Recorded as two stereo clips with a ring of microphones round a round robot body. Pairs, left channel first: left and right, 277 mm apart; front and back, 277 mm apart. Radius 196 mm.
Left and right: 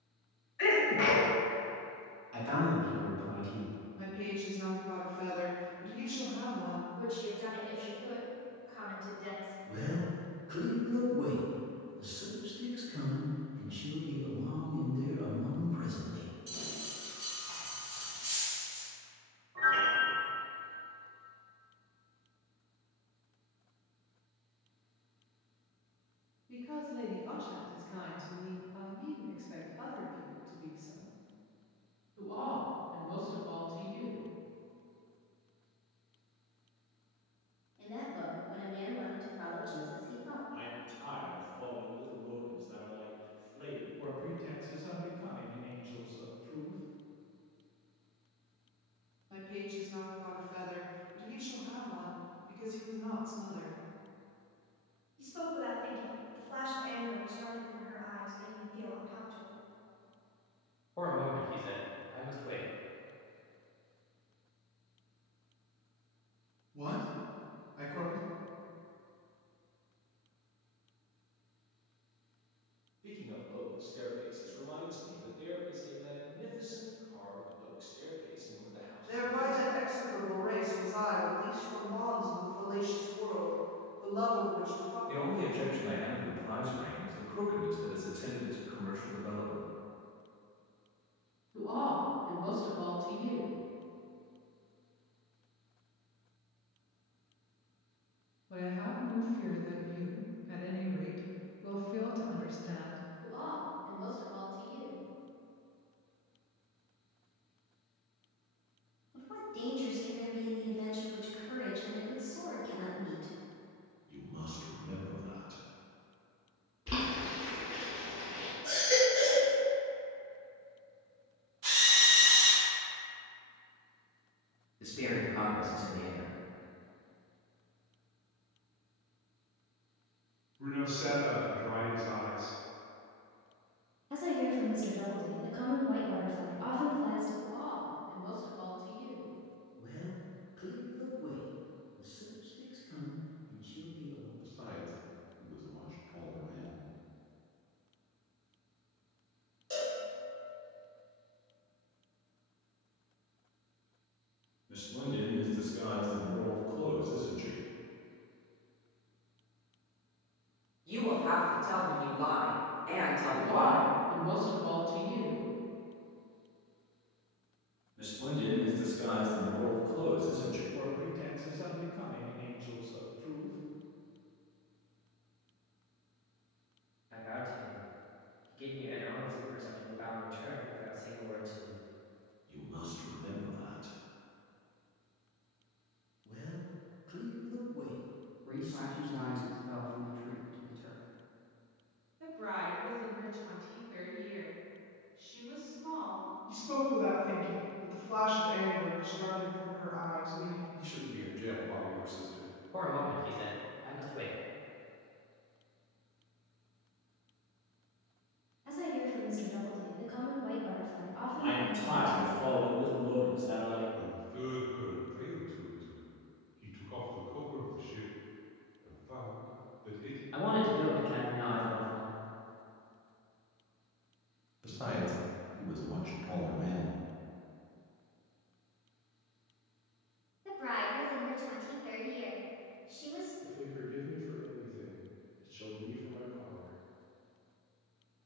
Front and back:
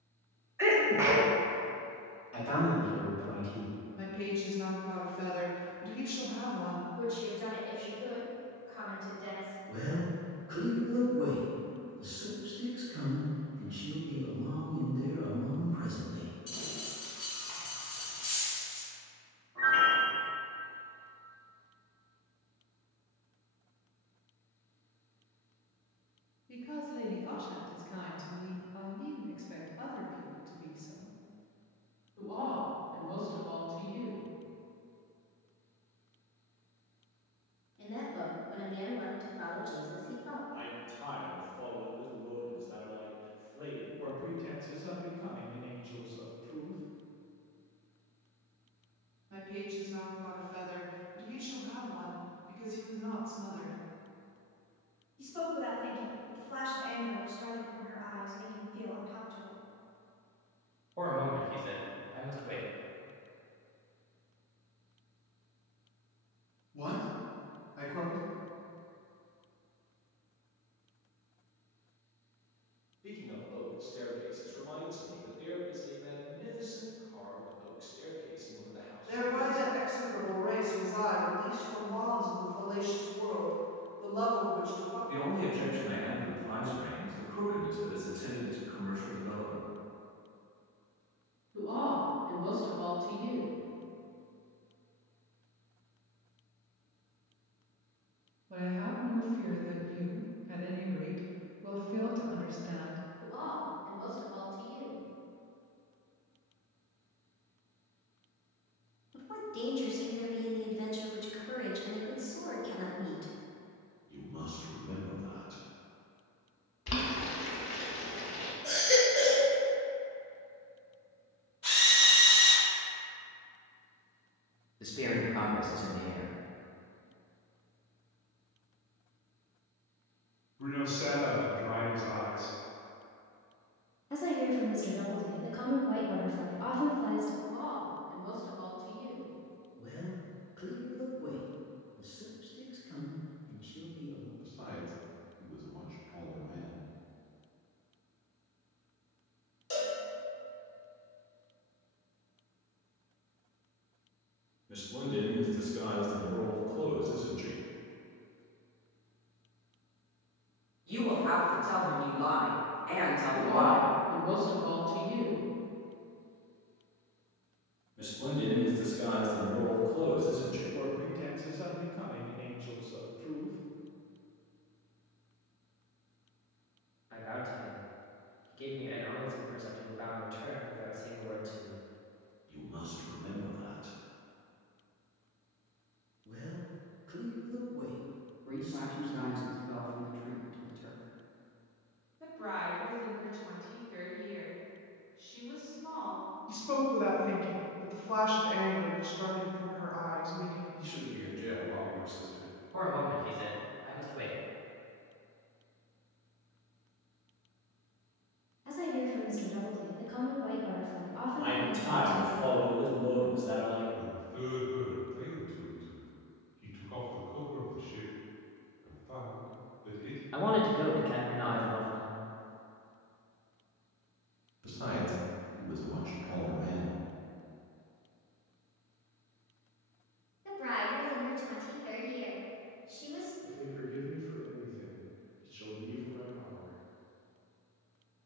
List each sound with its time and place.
0.6 s a sneeze: 105° left, 0.8 m
2.3 s a man speaking: 95° right, 1.6 m
4.0 s a woman speaking: 30° left, 0.7 m
7.0 s a woman speaking: 30° right, 1.9 m
9.7 s a man speaking: 130° right, 1.6 m
16.5 s a dropped coin: 45° right, 0.6 m
19.6 s a piano: 85° right, 0.9 m
26.5 s a woman speaking: 15° left, 0.7 m
32.2 s a woman speaking: 70° right, 1.8 m
37.8 s a woman speaking: 5° right, 1.1 m
40.5 s a man speaking: 100° right, 1.5 m
44.0 s a man speaking: 35° right, 1.4 m
49.3 s a woman speaking: 160° right, 1.7 m
55.2 s a woman speaking: 40° right, 1.5 m
61.0 s a man speaking: 150° left, 1.0 m
66.7 s a man speaking: 15° right, 1.3 m
73.0 s a man speaking: 100° right, 1.6 m
79.1 s a woman speaking: 35° right, 1.2 m
85.1 s a man speaking: 120° right, 1.9 m
91.5 s a woman speaking: 170° right, 1.6 m
98.5 s a woman speaking: 130° left, 0.8 m
103.2 s a woman speaking: 65° right, 1.5 m
109.1 s a woman speaking: 25° left, 0.8 m
114.1 s a man speaking: 110° right, 0.8 m
116.9 s boiling: 15° right, 0.6 m
118.6 s a baby crying: 60° right, 1.1 m
121.6 s a drill: 75° right, 0.8 m
124.8 s a man speaking: 60° left, 0.7 m
130.6 s a man speaking: 15° right, 1.2 m
134.1 s a woman speaking: 55° right, 0.6 m
137.4 s a woman speaking: 125° right, 1.9 m
139.8 s a man speaking: 60° left, 0.7 m
144.4 s a man speaking: 65° right, 1.1 m
149.7 s a cowbell: 30° right, 0.7 m
154.7 s a man speaking: 90° left, 0.9 m
160.9 s a woman speaking: 160° right, 1.4 m
163.3 s a woman speaking: 125° right, 0.9 m
168.0 s a man speaking: 40° right, 1.9 m
170.7 s a man speaking: 35° right, 0.7 m
177.1 s a man speaking: 25° right, 1.5 m
182.5 s a man speaking: 110° right, 1.3 m
186.2 s a man speaking: 145° left, 0.9 m
188.4 s a man speaking: 30° right, 0.6 m
192.2 s a woman speaking: 95° right, 1.5 m
196.5 s a woman speaking: 30° left, 0.8 m
200.8 s a man speaking: 165° right, 1.5 m
202.7 s a man speaking: 155° right, 1.6 m
208.7 s a woman speaking: 30° right, 1.5 m
211.4 s a man speaking: 25° right, 1.5 m
213.9 s a man speaking: 80° right, 1.6 m
220.3 s a man speaking: 75° left, 0.6 m
224.6 s a man speaking: 175° right, 1.2 m
230.4 s a woman speaking: 5° right, 1.0 m
233.4 s a man speaking: 165° right, 1.7 m